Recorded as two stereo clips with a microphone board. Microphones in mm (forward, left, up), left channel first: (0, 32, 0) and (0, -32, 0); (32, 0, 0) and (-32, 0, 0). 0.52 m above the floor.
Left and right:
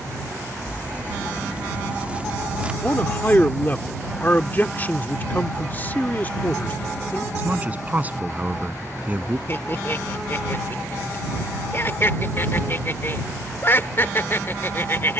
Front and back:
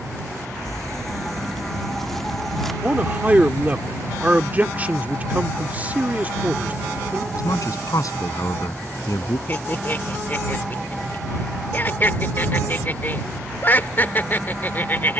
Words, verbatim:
On a higher level are objections which come from serious quarters. As much as possible, however, the object...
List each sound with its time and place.
0.7 s crumpling: 80° right
2.8 s a man speaking: 130° left
7.3 s a man speaking: 25° right
9.5 s laughter: 50° left